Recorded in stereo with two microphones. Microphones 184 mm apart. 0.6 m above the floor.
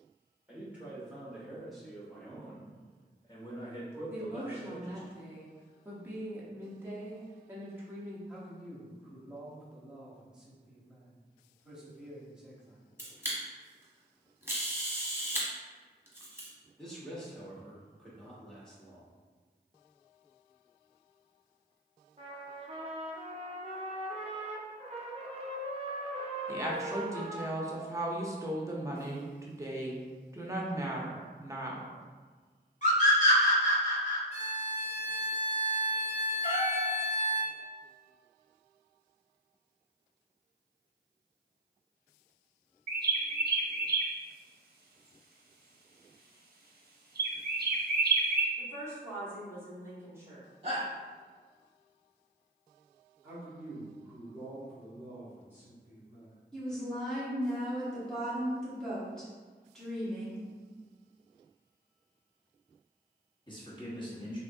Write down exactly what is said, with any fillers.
I didn't try to found a heresy of my own. And when I had put the, the emotional matinee of being at midday and of dreaming, how could you, who longed the love and sympathy of man, persevere in his exile? This rest, however, could not last long. The actual details of how he stole the money today do not matter now. The first crossing was in Lincolnshire. Ah! How could you, who longed for the love and sympathy of man? He was lying now at the bottom of the boat, dreaming. Is forgiveness an injury?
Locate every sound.
0.5 s a man speaking: 10° right (ahead or behind), 1.8 m; by 5.1 s 35° left (ahead or behind), 1.2 m
4.1 s a woman speaking: 10° right (ahead or behind), 0.7 m
8.3 s a man speaking: 5° right (ahead or behind), 0.9 m
13.0 s a camera shutter: 15° right (ahead or behind), 0.9 m
16.8 s a man speaking: 5° left (ahead or behind), 0.8 m
22.2 s a trumpet: 35° right (ahead or behind), 0.5 m
26.5 s a woman speaking: 15° right (ahead or behind), 0.6 m
32.8 s a scream: 45° left (ahead or behind), 1.5 m
34.3 s a violin: 35° left (ahead or behind), 0.8 m
36.4 s a cat meowing: 45° left (ahead or behind), 1.5 m
42.9 s a bird: 60° right (ahead or behind), 0.6 m
48.6 s a woman speaking: 15° right (ahead or behind), 1.7 m
50.6 s a shout: 30° right (ahead or behind), 1.9 m
53.2 s a man speaking: 10° right (ahead or behind), 1.1 m
56.5 s a woman speaking: 5° left (ahead or behind), 1.1 m
63.5 s a man speaking: 25° left (ahead or behind), 1.0 m